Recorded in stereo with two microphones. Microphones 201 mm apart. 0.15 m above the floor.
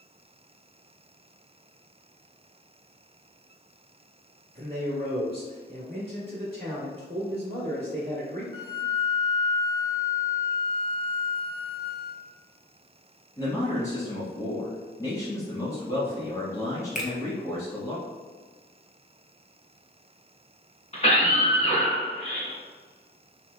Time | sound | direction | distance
4.5 | a man speaking | 30° right (ahead or behind) | 1.4 m
8.5 | a flute | 25° left (ahead or behind) | 0.8 m
13.4 | a man speaking | 15° left (ahead or behind) | 1.1 m
16.9 | a finger snap | centre (ahead or behind) | 0.8 m
20.9 | a scream | 30° left (ahead or behind) | 1.3 m